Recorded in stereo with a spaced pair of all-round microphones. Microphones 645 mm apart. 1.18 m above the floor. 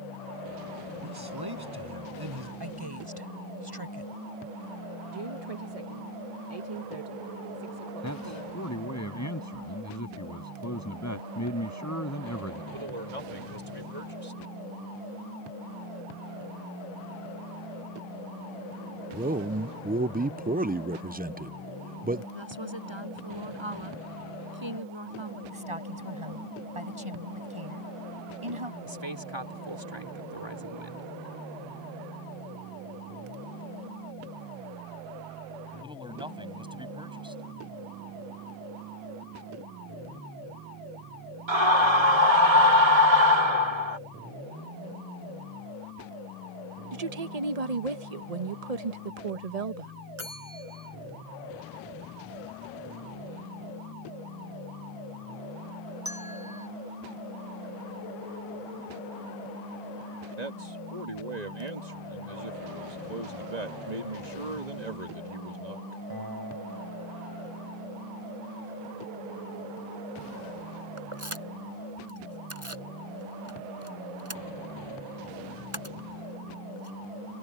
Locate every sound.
1.0 s a man speaking: 35° right (ahead or behind)
2.6 s a woman speaking: 35° right (ahead or behind)
5.1 s a woman speaking: 60° right (ahead or behind)
8.0 s a man speaking: 25° left (ahead or behind)
12.7 s a man speaking: 55° right (ahead or behind)
19.1 s a man speaking: 15° right (ahead or behind)
22.3 s a woman speaking: 40° right (ahead or behind)
25.5 s a woman speaking: 50° right (ahead or behind)
28.9 s a man speaking: 40° right (ahead or behind)
35.8 s a man speaking: 5° right (ahead or behind)
41.5 s a scream: 60° right (ahead or behind)
46.9 s a woman speaking: 65° right (ahead or behind)
50.2 s a bell: 45° right (ahead or behind)
56.0 s a bell: 25° right (ahead or behind)
60.4 s a man speaking: 80° right
66.1 s a guitar: 35° right (ahead or behind)
71.0 s keys jangling: 45° right (ahead or behind)